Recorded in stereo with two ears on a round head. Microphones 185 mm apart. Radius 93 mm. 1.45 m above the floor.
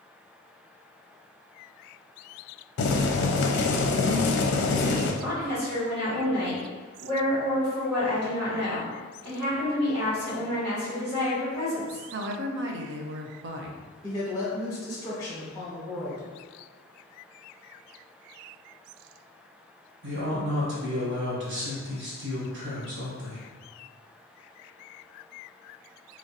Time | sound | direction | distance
2.8 | boiling | 55° left (ahead or behind) | 0.5 m
5.2 | a woman speaking | 85° right | 1.9 m
12.1 | a woman speaking | 60° right (ahead or behind) | 0.6 m
14.0 | a woman speaking | 20° left (ahead or behind) | 1.0 m
20.0 | a man speaking | 60° right (ahead or behind) | 1.5 m